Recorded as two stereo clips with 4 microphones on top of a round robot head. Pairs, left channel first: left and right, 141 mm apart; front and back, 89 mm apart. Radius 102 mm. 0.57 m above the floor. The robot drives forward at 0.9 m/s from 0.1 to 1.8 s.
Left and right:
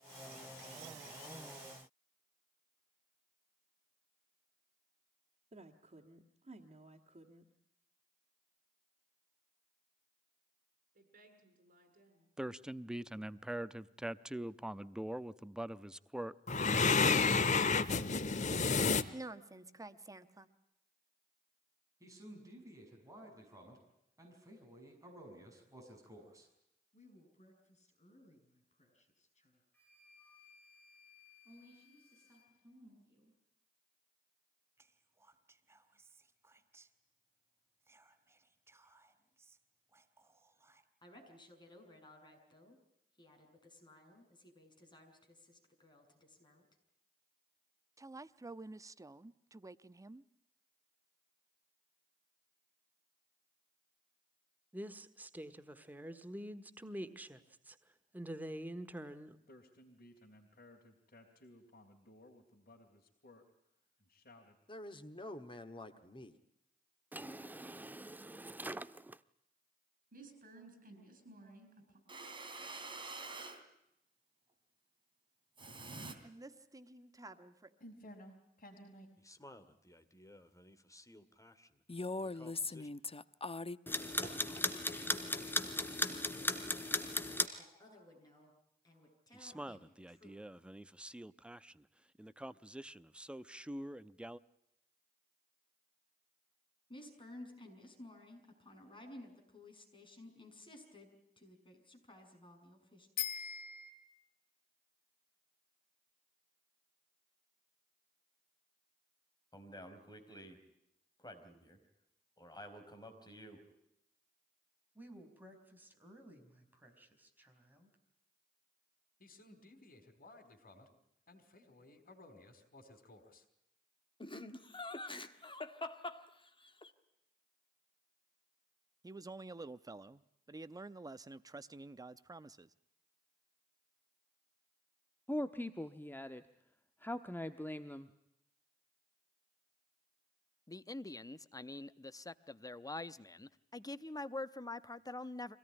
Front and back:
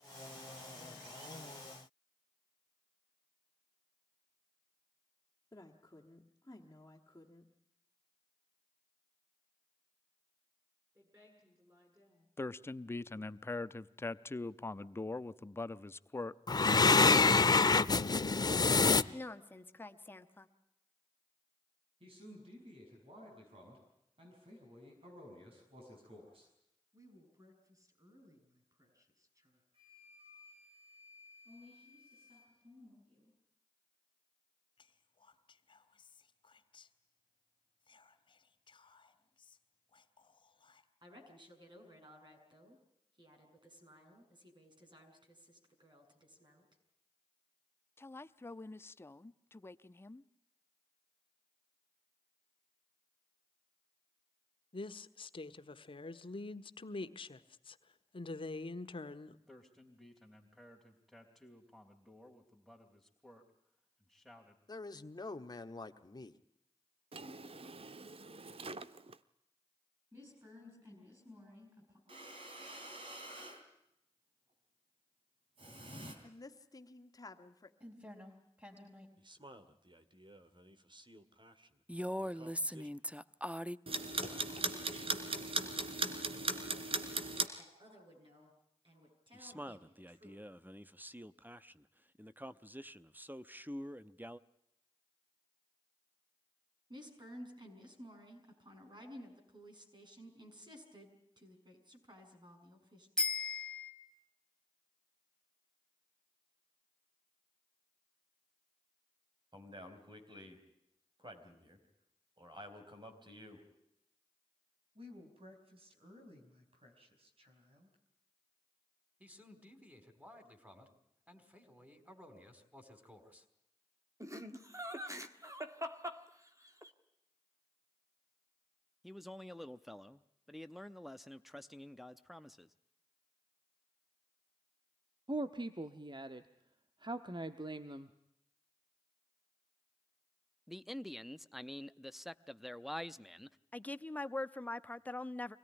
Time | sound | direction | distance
5.5 | a woman speaking | 60° right | 1.9 m
10.9 | a woman speaking | 115° right | 7 m
12.4 | a man speaking | 10° right | 0.7 m
16.5 | breathing | 45° left | 0.7 m
19.1 | a woman speaking | 45° right | 1.4 m
22.0 | a man speaking | 155° right | 6 m
26.9 | a woman speaking | 130° left | 9 m
29.7 | a flute | 165° left | 6 m
31.4 | a woman speaking | 165° right | 9 m
34.8 | whispering | 20° right | 2.0 m
41.0 | a woman speaking | 150° left | 7 m
48.0 | a woman speaking | 40° right | 0.7 m
54.7 | a woman speaking | 10° right | 1.3 m
59.5 | a man speaking | 95° left | 3.5 m
64.7 | a man speaking | 35° left | 1.2 m
67.1 | a drawer | 170° right | 0.7 m
70.1 | a woman speaking | 115° right | 8.5 m
72.1 | breathing | 145° right | 3 m
76.2 | a woman speaking | 30° right | 1.7 m
77.8 | a woman speaking | 115° left | 4.5 m
79.2 | a man speaking | 155° left | 2 m
81.9 | a woman speaking | 110° left | 0.8 m
83.9 | ticking | 165° left | 1.8 m
87.6 | a woman speaking | 155° left | 10 m
89.3 | a man speaking | 160° right | 0.8 m
96.9 | a woman speaking | 145° left | 6.5 m
103.2 | a bicycle bell | 80° left | 2.5 m
109.5 | a man speaking | 150° left | 5 m
115.0 | a woman speaking | 165° right | 5 m
119.2 | a man speaking | 105° left | 4.5 m
124.2 | laughter | 135° left | 2.0 m
129.0 | a man speaking | 95° right | 0.6 m
135.3 | a woman speaking | 165° left | 1.0 m
140.7 | a man speaking | 95° left | 0.6 m
143.7 | a woman speaking | 55° left | 0.8 m